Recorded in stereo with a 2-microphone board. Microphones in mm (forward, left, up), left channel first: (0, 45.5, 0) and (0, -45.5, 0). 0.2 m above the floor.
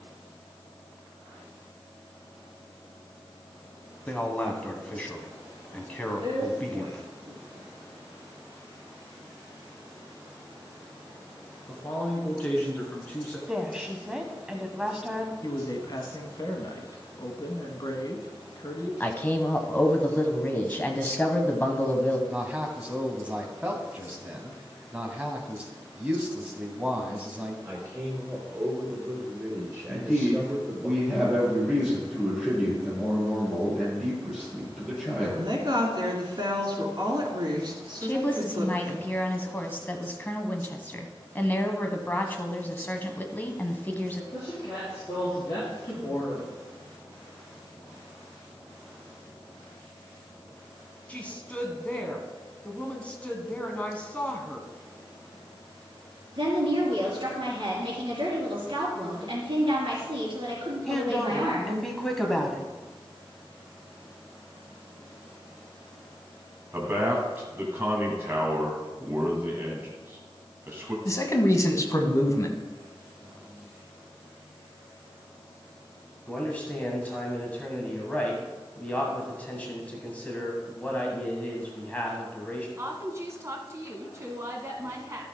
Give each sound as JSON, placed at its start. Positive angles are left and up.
{"t": 4.1, "sound": "a man speaking", "side_deg": 15, "distance_m": 1.2}
{"t": 6.2, "sound": "a woman speaking", "side_deg": -65, "distance_m": 3.0}
{"t": 11.7, "sound": "a man speaking", "side_deg": 15, "distance_m": 2.0}
{"t": 13.5, "sound": "a woman speaking", "side_deg": -10, "distance_m": 1.1}
{"t": 15.4, "sound": "a man speaking", "side_deg": 45, "distance_m": 1.3}
{"t": 19.0, "sound": "a man speaking", "side_deg": 20, "distance_m": 1.0}
{"t": 22.3, "sound": "a man speaking", "side_deg": -15, "distance_m": 1.3}
{"t": 27.6, "sound": "a man speaking", "side_deg": -20, "distance_m": 1.9}
{"t": 29.9, "sound": "a man speaking", "side_deg": 0, "distance_m": 5.0}
{"t": 35.3, "sound": "a woman speaking", "side_deg": -50, "distance_m": 2.0}
{"t": 38.0, "sound": "a woman speaking", "side_deg": 20, "distance_m": 1.1}
{"t": 44.3, "sound": "a woman speaking", "side_deg": 35, "distance_m": 5.0}
{"t": 51.1, "sound": "a woman speaking", "side_deg": 15, "distance_m": 1.5}
{"t": 56.4, "sound": "a woman speaking", "side_deg": -60, "distance_m": 3.5}
{"t": 60.9, "sound": "a woman speaking", "side_deg": 0, "distance_m": 1.3}
{"t": 66.7, "sound": "a man speaking", "side_deg": -25, "distance_m": 1.7}
{"t": 71.0, "sound": "a man speaking", "side_deg": 35, "distance_m": 1.1}
{"t": 76.3, "sound": "a man speaking", "side_deg": 15, "distance_m": 1.6}
{"t": 82.8, "sound": "a woman speaking", "side_deg": -30, "distance_m": 1.6}